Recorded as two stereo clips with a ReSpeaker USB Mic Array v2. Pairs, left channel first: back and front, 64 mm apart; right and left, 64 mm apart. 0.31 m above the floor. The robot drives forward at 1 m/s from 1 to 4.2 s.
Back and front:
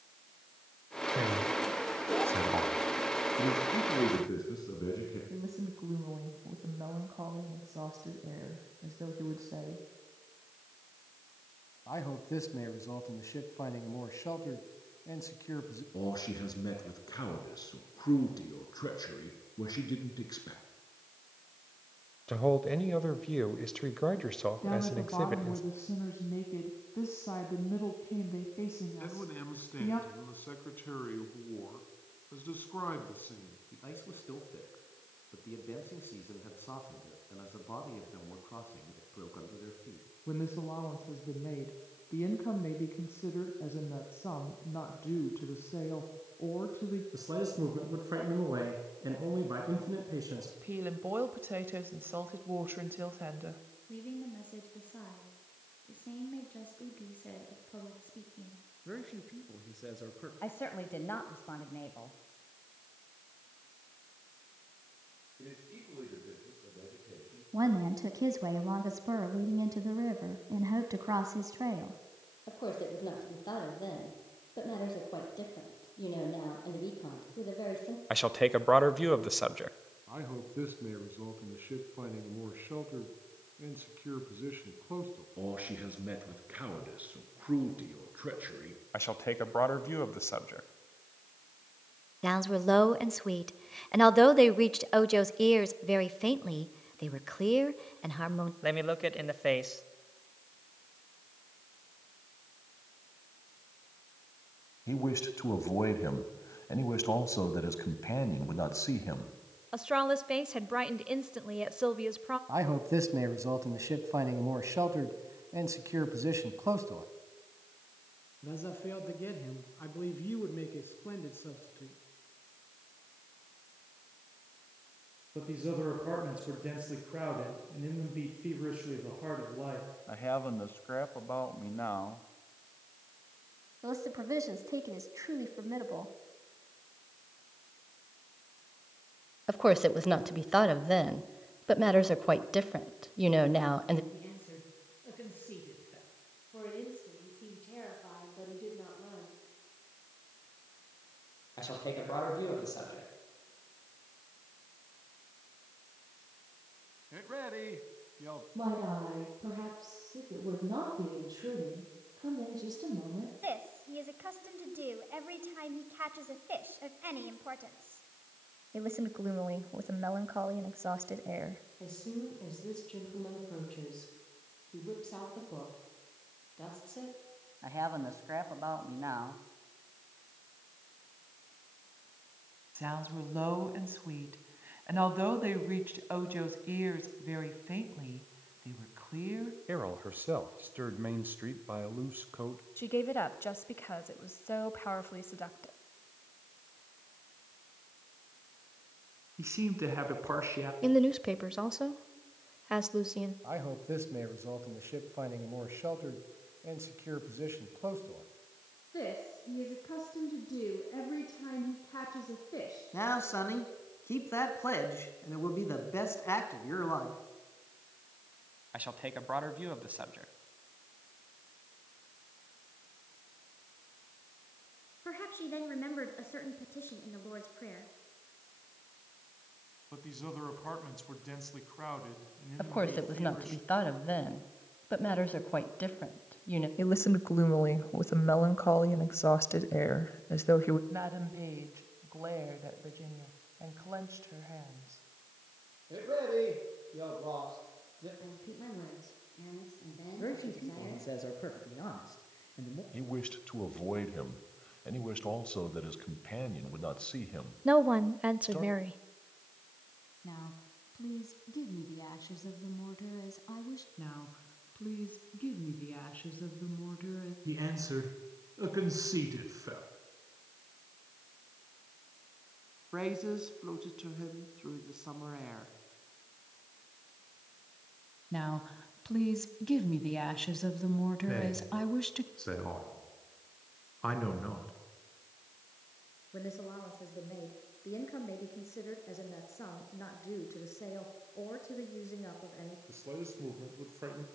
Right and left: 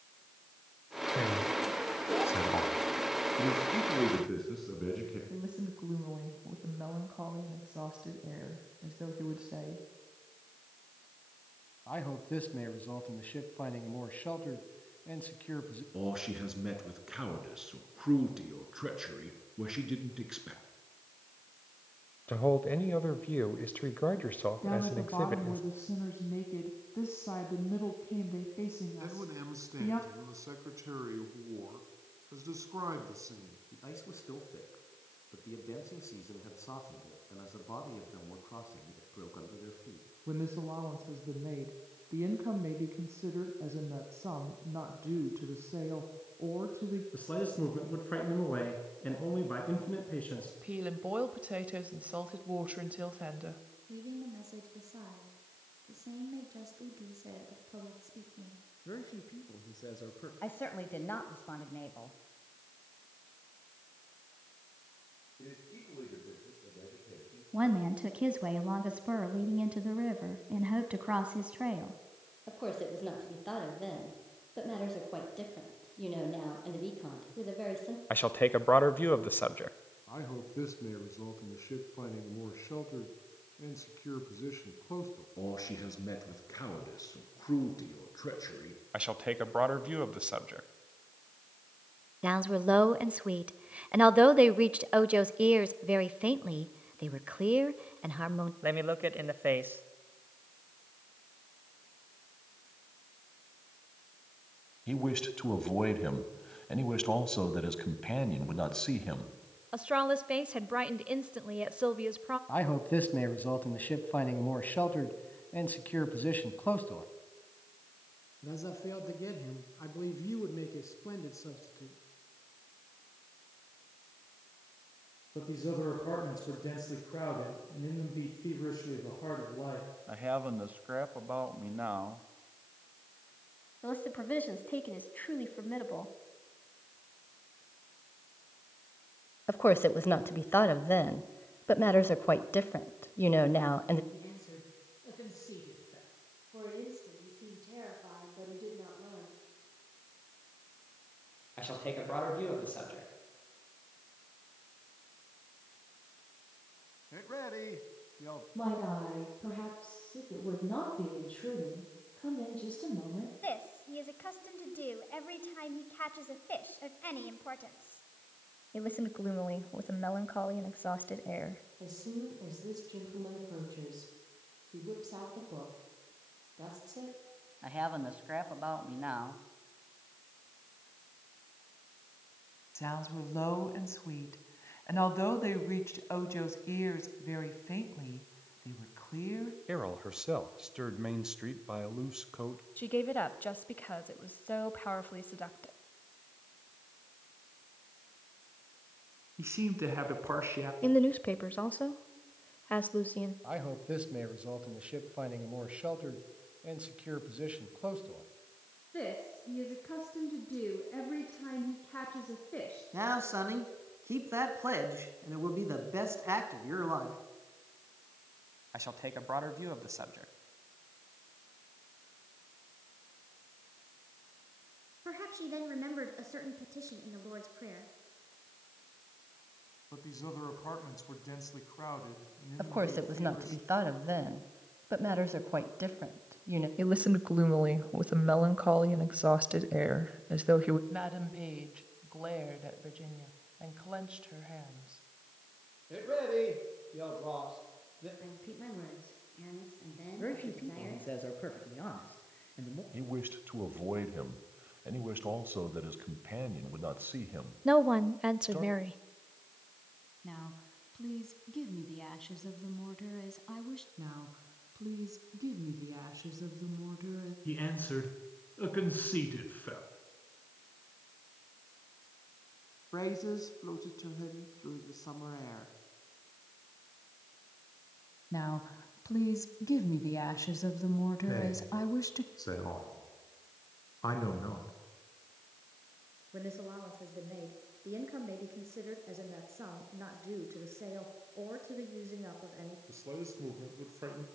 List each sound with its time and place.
1.1 s a man speaking: 30° right, 3.5 m; by 2.8 s 55° right, 2.5 m
3.4 s a man speaking: 175° right, 3 m
5.3 s a woman speaking: 20° left, 2.5 m
11.9 s a man speaking: 150° right, 2.5 m
15.9 s a man speaking: 175° left, 3.5 m
22.3 s a man speaking: 105° right, 1.1 m
24.6 s a woman speaking: 135° right, 2.5 m
29.0 s a man speaking: 120° left, 3.5 m
33.7 s a man speaking: 125° right, 3.5 m
40.3 s a woman speaking: 130° left, 2.5 m
47.1 s a man speaking: 20° right, 4 m
50.6 s a woman speaking: 35° left, 1.5 m
53.9 s a woman speaking: 115° left, 6 m
58.9 s a man speaking: 90° right, 4 m
60.4 s a woman speaking: 135° right, 1.7 m
65.4 s a man speaking: 60° right, 9 m
67.5 s a woman speaking: 20° left, 1.8 m
72.5 s a woman speaking: 175° right, 7.5 m
78.1 s a man speaking: 90° right, 1.0 m
80.1 s a man speaking: 55° right, 3 m
85.4 s a man speaking: 65° right, 4 m
88.9 s a man speaking: 160° left, 1.4 m
92.2 s a woman speaking: 100° left, 0.9 m
98.6 s a man speaking: 85° left, 0.9 m
104.9 s a man speaking: 165° right, 2.5 m
109.7 s a woman speaking: 60° left, 1.0 m
112.5 s a man speaking: 30° right, 2 m
118.4 s a man speaking: 125° right, 3 m
125.3 s a man speaking: 70° right, 5 m
130.1 s a man speaking: 145° left, 1.3 m
133.8 s a woman speaking: 30° right, 2.5 m
139.5 s a woman speaking: 80° right, 1.3 m
144.1 s a man speaking: 120° right, 7 m
146.5 s a woman speaking: 115° left, 8 m
151.6 s a man speaking: 155° right, 9 m
157.1 s a man speaking: 60° right, 2 m
158.6 s a woman speaking: 20° right, 8.5 m
163.4 s a woman speaking: 40° right, 1.8 m
168.7 s a woman speaking: 35° right, 1.3 m
171.8 s a woman speaking: 105° left, 10 m
177.6 s a man speaking: 25° left, 2 m
182.8 s a woman speaking: 55° right, 2.5 m
189.7 s a man speaking: 20° left, 1.2 m
192.8 s a woman speaking: 140° right, 1.5 m
199.4 s a man speaking: 45° left, 4 m
200.8 s a woman speaking: 70° right, 1.2 m
203.4 s a man speaking: 25° left, 2 m
208.9 s a woman speaking: 155° right, 4 m
212.9 s a man speaking: 135° left, 3 m
218.7 s a man speaking: 65° left, 1.6 m
225.1 s a woman speaking: 125° left, 4 m
229.9 s a man speaking: 95° right, 3 m
232.6 s a woman speaking: 125° left, 1.8 m
236.8 s a woman speaking: 155° left, 1.2 m
240.9 s a woman speaking: 20° left, 2 m
245.9 s a man speaking: 15° left, 9.5 m
248.2 s a woman speaking: 155° right, 7 m
250.2 s a man speaking: 150° right, 4.5 m
252.9 s a man speaking: 120° left, 1.8 m
257.6 s a woman speaking: 40° left, 0.9 m
260.2 s a woman speaking: 170° right, 2.5 m
264.0 s a woman speaking: 115° left, 3.5 m
267.4 s a man speaking: 30° right, 4.5 m
272.9 s a woman speaking: 80° right, 3 m
278.3 s a woman speaking: 95° right, 2.5 m
281.3 s a man speaking: 100° right, 4 m
286.3 s a woman speaking: 135° left, 4.5 m
292.9 s a man speaking: 50° left, 5.5 m